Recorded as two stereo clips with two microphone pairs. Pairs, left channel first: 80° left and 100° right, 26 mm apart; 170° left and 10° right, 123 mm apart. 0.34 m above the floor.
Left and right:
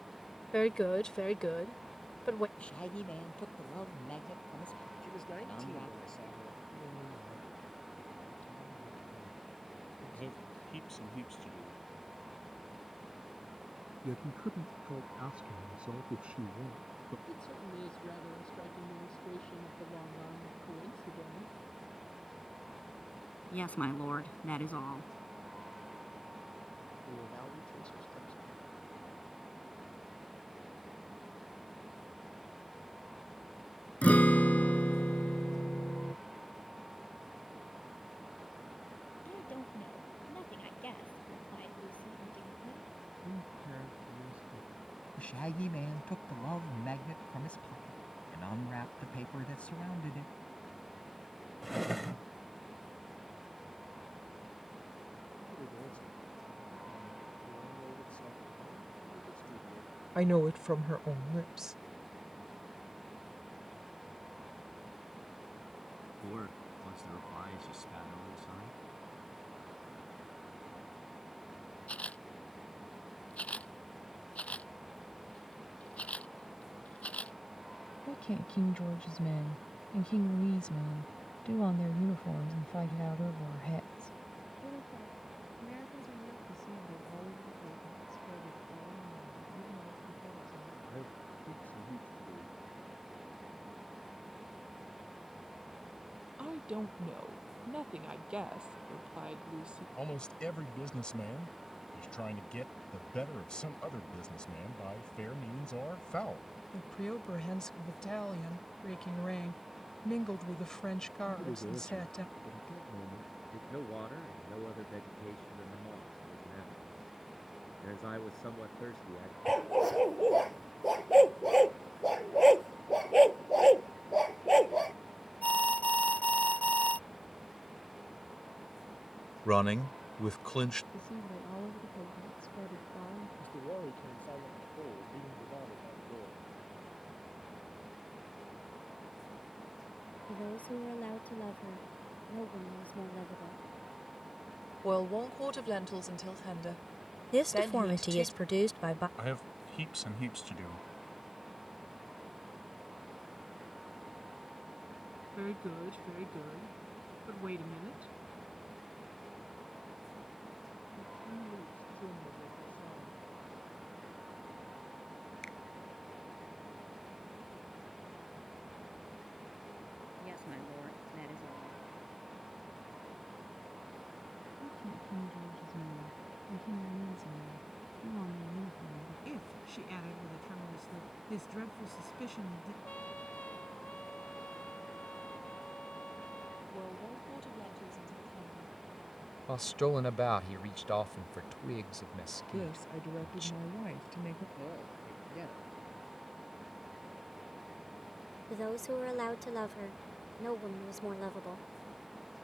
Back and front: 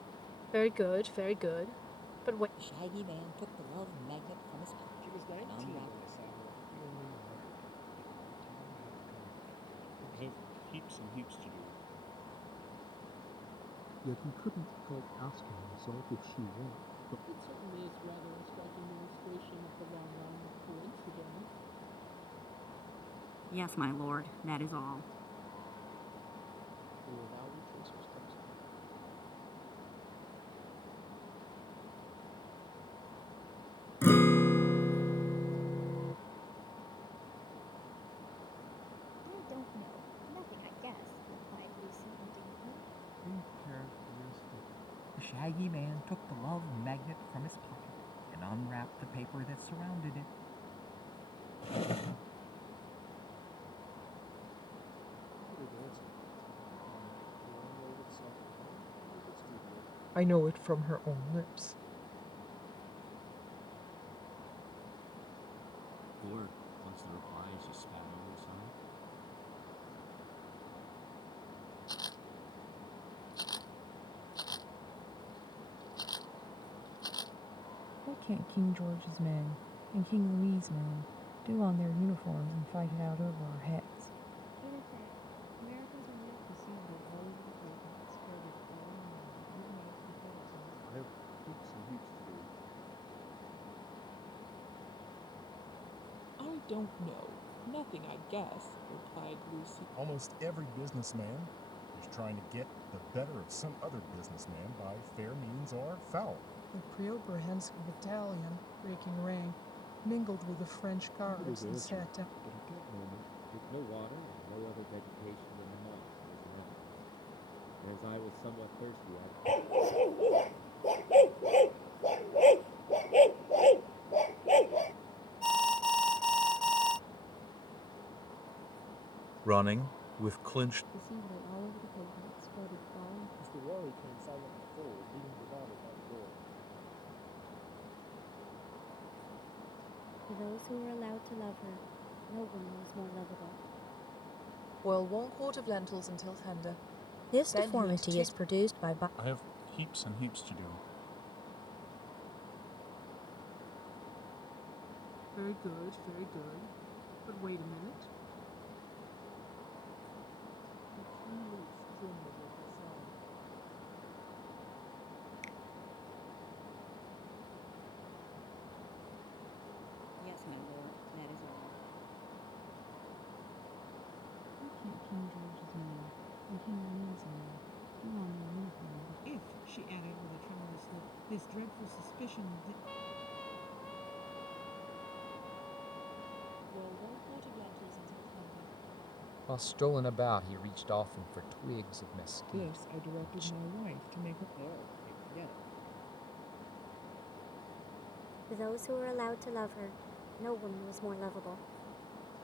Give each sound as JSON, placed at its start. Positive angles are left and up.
{"t": 0.5, "sound": "a woman speaking", "azimuth_deg": 85}
{"t": 2.6, "sound": "a man speaking", "azimuth_deg": 35}
{"t": 5.0, "sound": "a man speaking", "azimuth_deg": 150}
{"t": 6.7, "sound": "a man speaking", "azimuth_deg": 65}
{"t": 10.1, "sound": "a man speaking", "azimuth_deg": 0}
{"t": 14.0, "sound": "a man speaking", "azimuth_deg": -145}
{"t": 17.3, "sound": "a woman speaking", "azimuth_deg": 20}
{"t": 23.5, "sound": "a woman speaking", "azimuth_deg": 95}
{"t": 27.1, "sound": "a man speaking", "azimuth_deg": 25}
{"t": 34.0, "sound": "a guitar", "azimuth_deg": 95}
{"t": 39.2, "sound": "a woman speaking", "azimuth_deg": 55}
{"t": 43.2, "sound": "a man speaking", "azimuth_deg": -95}
{"t": 45.2, "sound": "a man speaking", "azimuth_deg": 95}
{"t": 51.6, "sound": "a drawer", "azimuth_deg": 165}
{"t": 55.4, "sound": "a man speaking", "azimuth_deg": 120}
{"t": 60.1, "sound": "a woman speaking", "azimuth_deg": -70}
{"t": 66.2, "sound": "a man speaking", "azimuth_deg": -35}
{"t": 71.9, "sound": "a camera shutter", "azimuth_deg": 110}
{"t": 78.1, "sound": "a woman speaking", "azimuth_deg": 50}
{"t": 84.6, "sound": "a woman speaking", "azimuth_deg": -5}
{"t": 86.5, "sound": "a woman speaking", "azimuth_deg": 150}
{"t": 90.9, "sound": "a man speaking", "azimuth_deg": 80}
{"t": 96.4, "sound": "a woman speaking", "azimuth_deg": -155}
{"t": 100.0, "sound": "a man speaking", "azimuth_deg": 40}
{"t": 106.7, "sound": "a woman speaking", "azimuth_deg": 130}
{"t": 111.3, "sound": "a man speaking", "azimuth_deg": 85}
{"t": 113.7, "sound": "a man speaking", "azimuth_deg": 150}
{"t": 119.5, "sound": "a dog barking", "azimuth_deg": 165}
{"t": 125.4, "sound": "an alarm", "azimuth_deg": 85}
{"t": 129.4, "sound": "a man speaking", "azimuth_deg": 35}
{"t": 130.9, "sound": "a woman speaking", "azimuth_deg": 125}
{"t": 133.4, "sound": "a man speaking", "azimuth_deg": 55}
{"t": 140.3, "sound": "a woman speaking", "azimuth_deg": 90}
{"t": 144.8, "sound": "a woman speaking", "azimuth_deg": 145}
{"t": 147.3, "sound": "a woman speaking", "azimuth_deg": 155}
{"t": 149.2, "sound": "a man speaking", "azimuth_deg": -175}
{"t": 155.4, "sound": "a woman speaking", "azimuth_deg": -135}
{"t": 160.9, "sound": "a woman speaking", "azimuth_deg": 100}
{"t": 165.4, "sound": "a finger snap", "azimuth_deg": 5}
{"t": 170.2, "sound": "a woman speaking", "azimuth_deg": -155}
{"t": 174.6, "sound": "a woman speaking", "azimuth_deg": -15}
{"t": 179.2, "sound": "a woman speaking", "azimuth_deg": 170}
{"t": 182.8, "sound": "a trumpet", "azimuth_deg": 85}
{"t": 186.7, "sound": "a woman speaking", "azimuth_deg": 5}
{"t": 189.5, "sound": "a man speaking", "azimuth_deg": 150}
{"t": 192.5, "sound": "a woman speaking", "azimuth_deg": 5}
{"t": 194.6, "sound": "a man speaking", "azimuth_deg": -175}
{"t": 198.5, "sound": "a woman speaking", "azimuth_deg": 145}